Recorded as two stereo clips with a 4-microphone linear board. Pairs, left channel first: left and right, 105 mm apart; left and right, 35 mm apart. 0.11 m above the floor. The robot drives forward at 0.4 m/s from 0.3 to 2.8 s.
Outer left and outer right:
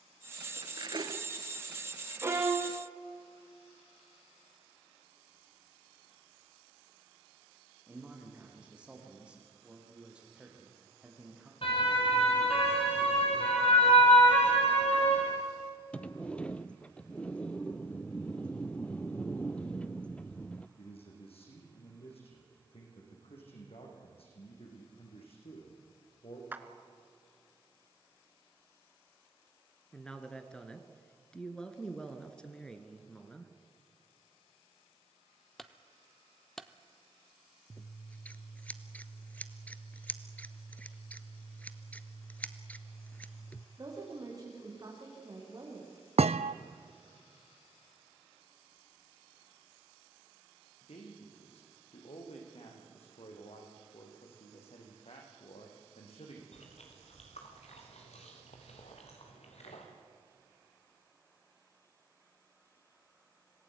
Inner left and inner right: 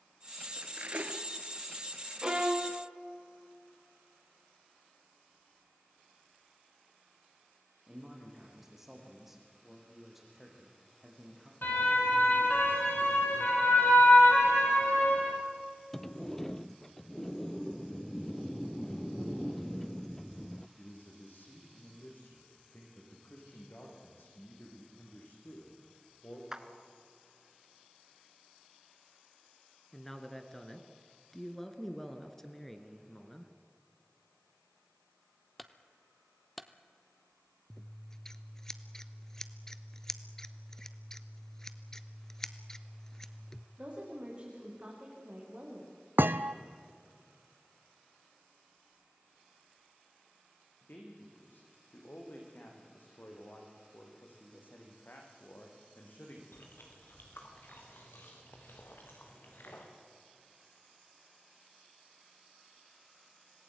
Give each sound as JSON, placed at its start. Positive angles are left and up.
{"t": 0.6, "sound": "cutlery clinking", "side_deg": -45, "distance_m": 1.2}
{"t": 2.2, "sound": "a violin", "side_deg": -25, "distance_m": 2.0}
{"t": 7.9, "sound": "a man speaking", "side_deg": -10, "distance_m": 5.0}
{"t": 11.6, "sound": "a siren", "side_deg": 55, "distance_m": 5.5}
{"t": 15.9, "sound": "a sliding door", "side_deg": 10, "distance_m": 0.7}
{"t": 20.8, "sound": "a man speaking", "side_deg": 65, "distance_m": 6.5}
{"t": 26.5, "sound": "a clap", "side_deg": -20, "distance_m": 1.3}
{"t": 29.9, "sound": "a man speaking", "side_deg": 10, "distance_m": 1.7}
{"t": 35.6, "sound": "a clunk", "side_deg": 5, "distance_m": 1.0}
{"t": 37.7, "sound": "scissors", "side_deg": 15, "distance_m": 0.9}
{"t": 43.8, "sound": "a woman speaking", "side_deg": -35, "distance_m": 7.5}
{"t": 46.2, "sound": "a thud", "side_deg": -85, "distance_m": 0.8}
{"t": 50.8, "sound": "a man speaking", "side_deg": 65, "distance_m": 5.0}
{"t": 56.5, "sound": "chewing", "side_deg": 85, "distance_m": 4.5}